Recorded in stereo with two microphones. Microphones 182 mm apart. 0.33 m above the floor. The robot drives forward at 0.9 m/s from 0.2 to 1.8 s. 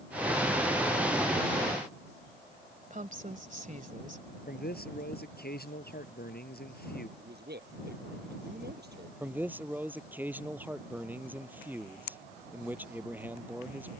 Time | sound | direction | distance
2.9 | a woman speaking | 45° right (ahead or behind) | ?
4.5 | a man speaking | 60° left (ahead or behind) | ?
7.2 | a man speaking | 65° right (ahead or behind) | ?
9.2 | a man speaking | 10° right (ahead or behind) | ?